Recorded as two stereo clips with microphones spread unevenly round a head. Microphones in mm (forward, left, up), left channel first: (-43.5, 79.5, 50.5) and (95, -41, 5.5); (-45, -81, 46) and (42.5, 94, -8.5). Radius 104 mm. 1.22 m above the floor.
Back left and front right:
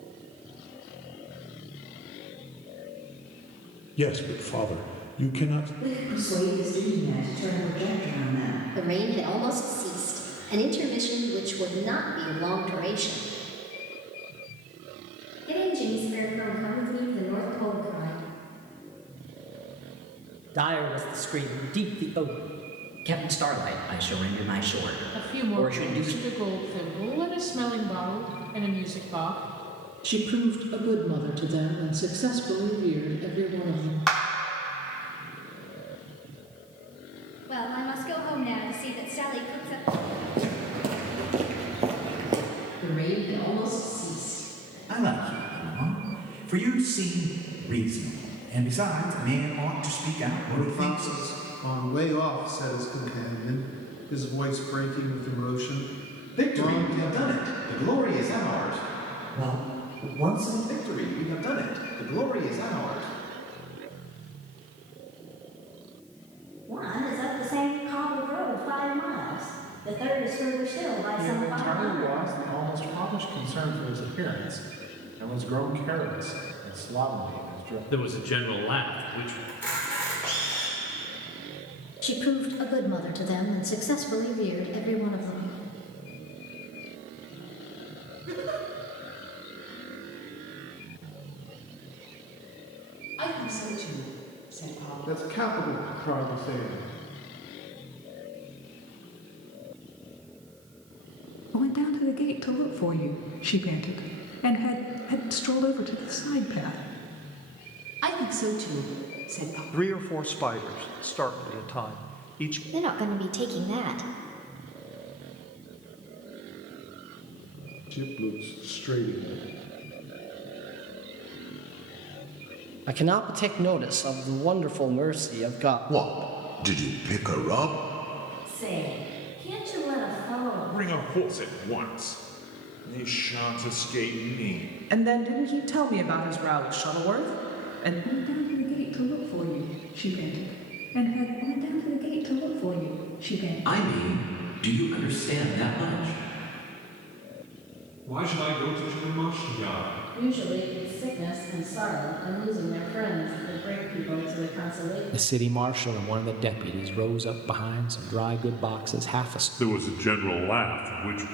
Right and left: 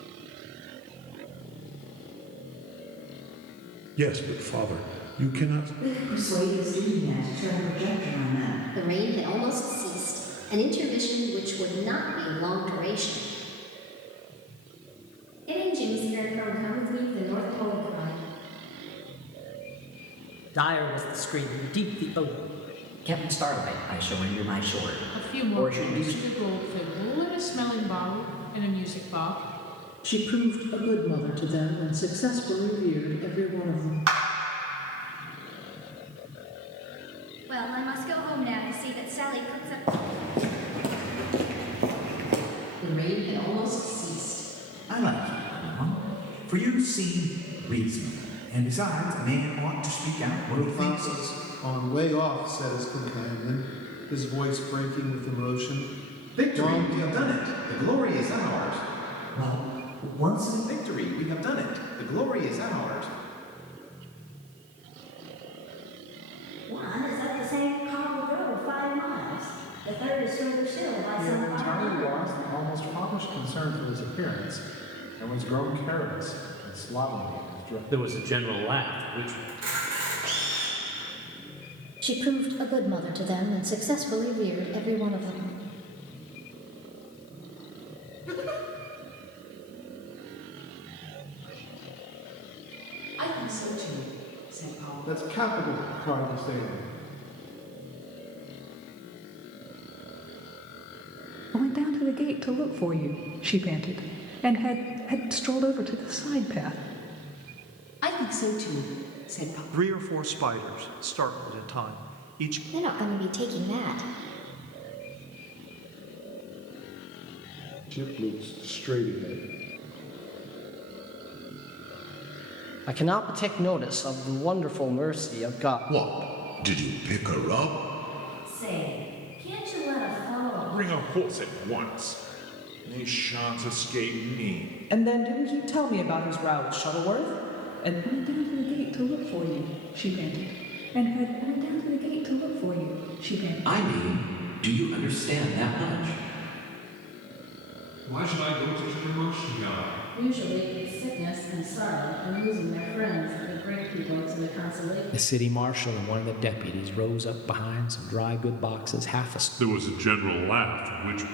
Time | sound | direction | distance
4.0 | a man speaking | 75° left | 1.0 m
5.8 | a woman speaking | 90° left | 5 m
8.8 | a woman speaking | 5° left | 3.5 m
15.5 | a woman speaking | 110° left | 5 m
20.6 | a man speaking | 85° right | 0.9 m
23.1 | a man speaking | 15° right | 1.7 m
25.1 | a woman speaking | 110° right | 1.5 m
30.0 | a woman speaking | 75° right | 3 m
34.1 | a clap | 50° left | 3.5 m
37.5 | a woman speaking | 85° left | 1.6 m
39.9 | footsteps | straight ahead | 2.5 m
42.8 | a woman speaking | 115° left | 5 m
44.9 | a man speaking | 5° right | 4 m
50.5 | a man speaking | straight behind | 1.4 m
56.4 | a man speaking | 85° left | 3 m
59.4 | a man speaking | 30° left | 4 m
60.7 | a man speaking | 155° right | 1.2 m
66.7 | a woman speaking | 30° left | 2.5 m
71.2 | a man speaking | 35° right | 1.8 m
77.9 | a man speaking | 140° left | 1.1 m
79.5 | a camera shutter | 55° left | 3 m
82.0 | a woman speaking | 130° left | 1.1 m
88.3 | a giggle | 30° right | 3 m
93.2 | a woman speaking | 80° left | 5 m
95.1 | a man speaking | straight behind | 1.2 m
101.5 | a woman speaking | 150° left | 0.8 m
108.0 | a woman speaking | 75° right | 1.2 m
109.7 | a man speaking | 55° left | 0.7 m
112.7 | a woman speaking | 10° left | 1.0 m
117.9 | a man speaking | 150° left | 1.0 m
122.9 | a man speaking | 20° right | 0.6 m
125.9 | a man speaking | 30° left | 0.8 m
128.4 | a woman speaking | 40° left | 4 m
130.7 | a man speaking | 95° left | 1.0 m
134.9 | a woman speaking | 50° right | 1.1 m
138.1 | a woman speaking | 135° left | 2.5 m
141.4 | a woman speaking | 90° left | 2.5 m
143.7 | a man speaking | 115° left | 3.5 m
148.1 | a man speaking | 30° left | 4 m
150.2 | a woman speaking | 30° left | 4 m
155.1 | a man speaking | 60° right | 0.5 m
159.6 | a man speaking | 60° left | 0.9 m